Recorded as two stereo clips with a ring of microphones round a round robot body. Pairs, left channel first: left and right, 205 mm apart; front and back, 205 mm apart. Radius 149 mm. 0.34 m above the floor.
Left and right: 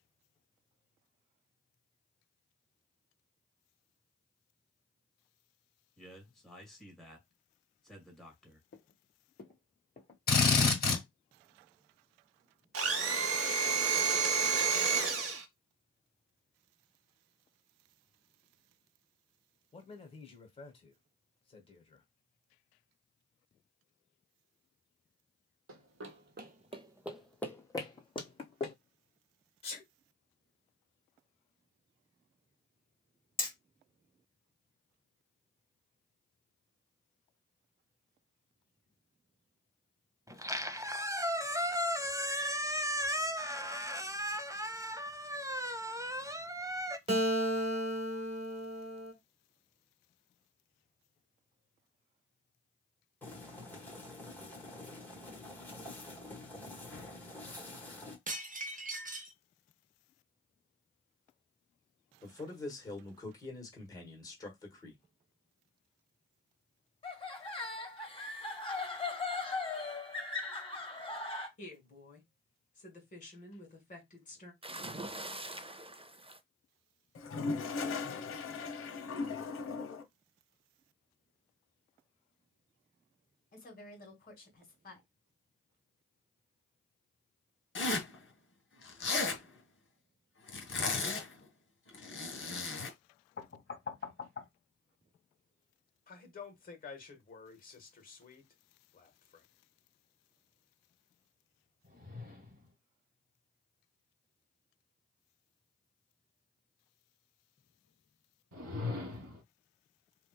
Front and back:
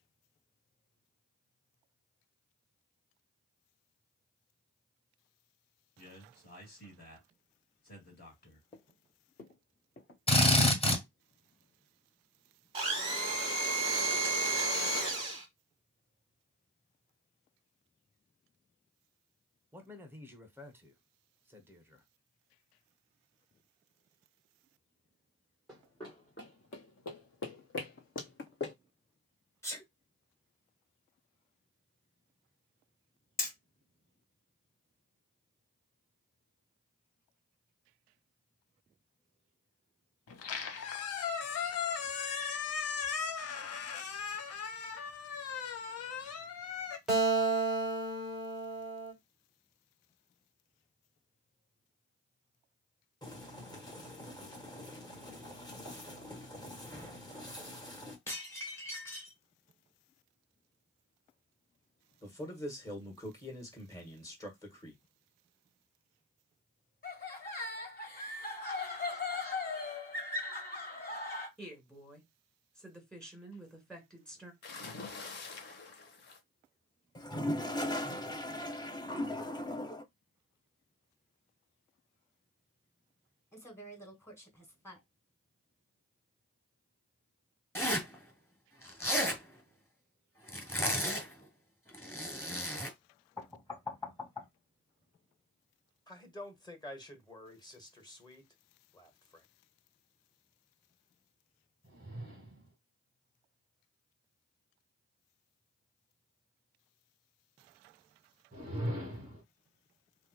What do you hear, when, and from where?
6.0 s a man speaking: 5° left, 2 m
8.7 s footsteps: 65° left, 1.3 m; by 10.2 s 30° left, 1.9 m
10.3 s a drill: 60° left, 1.8 m
12.7 s a blender: 110° right, 0.6 m
19.7 s a man speaking: 110° left, 1.0 m
25.7 s running footsteps: 90° right, 0.8 m; by 28.7 s 30° left, 1.6 m
29.6 s a sneeze: 65° left, 1.3 m
33.4 s hammering: 30° left, 1.6 m
40.3 s a squeak: 15° right, 0.5 m
47.1 s a guitar: 95° right, 1.4 m
53.2 s boiling: 25° left, 1.4 m
58.3 s dishes clattering: 70° right, 0.7 m
62.2 s a man speaking: 50° left, 1.5 m
67.0 s laughter: 30° left, 1.8 m
71.6 s a woman speaking: 85° left, 1.7 m
74.6 s a splash: 30° right, 0.6 m
77.2 s a toilet flushing: 70° left, 0.7 m
83.5 s a woman speaking: 75° left, 2.0 m
87.8 s a zipper: 80° left, 1.8 m
93.4 s knocking: 70° left, 1.9 m
96.1 s a man speaking: 65° left, 1.3 m
101.8 s a whoosh: 135° right, 1.1 m
108.5 s a whoosh: 110° right, 0.7 m